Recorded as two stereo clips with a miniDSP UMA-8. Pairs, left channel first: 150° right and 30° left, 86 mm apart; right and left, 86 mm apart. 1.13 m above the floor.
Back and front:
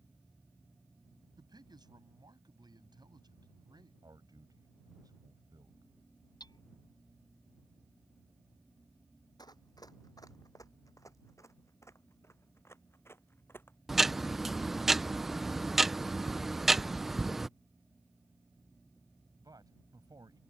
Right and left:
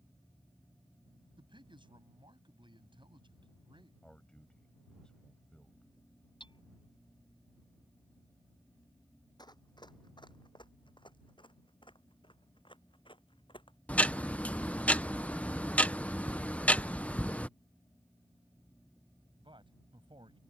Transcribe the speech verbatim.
The pig is remarkably intelligent. Great. Our duty is fulfilled. But before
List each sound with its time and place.
1.4 s a man speaking: 65° left
4.0 s a man speaking: 10° right
6.4 s hammering: 110° right
9.4 s running footsteps: 120° right; by 13.8 s 85° right
13.9 s ticking: 50° right
19.4 s a man speaking: 75° left